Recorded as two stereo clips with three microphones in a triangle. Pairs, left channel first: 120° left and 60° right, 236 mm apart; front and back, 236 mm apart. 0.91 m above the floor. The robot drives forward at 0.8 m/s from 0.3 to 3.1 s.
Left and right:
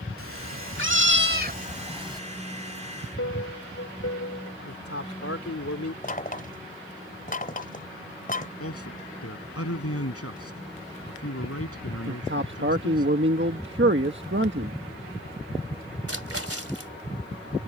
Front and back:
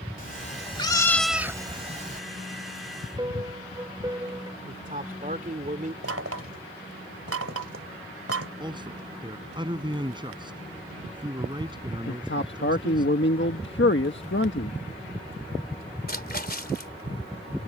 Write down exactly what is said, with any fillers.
Top's barking, we're meeting. Also, they're utterly unjust. If you were right, you are Top's barking, were mingled, curious grunting.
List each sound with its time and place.
0.2 s a cat meowing: 50° right; by 2.2 s 130° right
3.2 s a piano: 110° left
4.7 s a man speaking: 125° left
6.0 s knocking: 175° left
8.6 s a man speaking: 110° left
12.1 s a man speaking: 30° right
16.1 s a splash: 50° right